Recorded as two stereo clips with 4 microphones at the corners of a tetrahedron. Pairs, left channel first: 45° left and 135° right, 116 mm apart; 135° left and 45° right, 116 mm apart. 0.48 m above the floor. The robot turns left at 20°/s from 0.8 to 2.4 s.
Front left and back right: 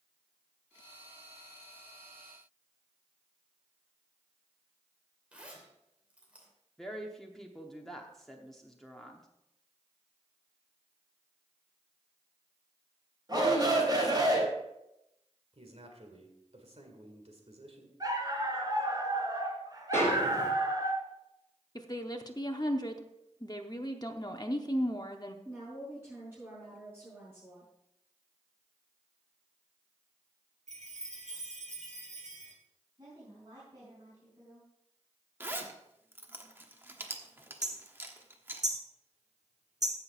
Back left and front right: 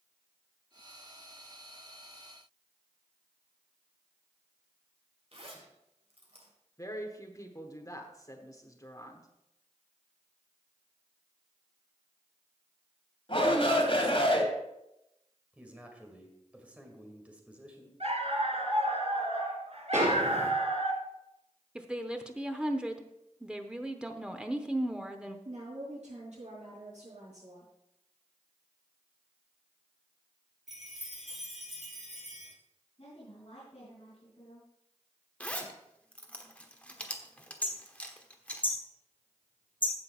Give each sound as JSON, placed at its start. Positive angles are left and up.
{"t": 5.3, "sound": "a zipper", "azimuth_deg": -55, "distance_m": 2.5}
{"t": 6.8, "sound": "a woman speaking", "azimuth_deg": 130, "distance_m": 1.0}
{"t": 13.3, "sound": "a shout", "azimuth_deg": 175, "distance_m": 3.0}
{"t": 15.5, "sound": "a man speaking", "azimuth_deg": -120, "distance_m": 2.0}
{"t": 18.0, "sound": "a dog barking", "azimuth_deg": -75, "distance_m": 1.7}
{"t": 19.9, "sound": "a snare drum", "azimuth_deg": -25, "distance_m": 3.5}
{"t": 21.8, "sound": "a woman speaking", "azimuth_deg": 30, "distance_m": 0.8}
{"t": 25.4, "sound": "a woman speaking", "azimuth_deg": -55, "distance_m": 6.0}
{"t": 30.7, "sound": "a chime", "azimuth_deg": -130, "distance_m": 3.0}
{"t": 33.0, "sound": "a woman speaking", "azimuth_deg": 175, "distance_m": 4.5}
{"t": 35.4, "sound": "a zipper", "azimuth_deg": -170, "distance_m": 1.1}
{"t": 37.6, "sound": "hammering", "azimuth_deg": -145, "distance_m": 3.0}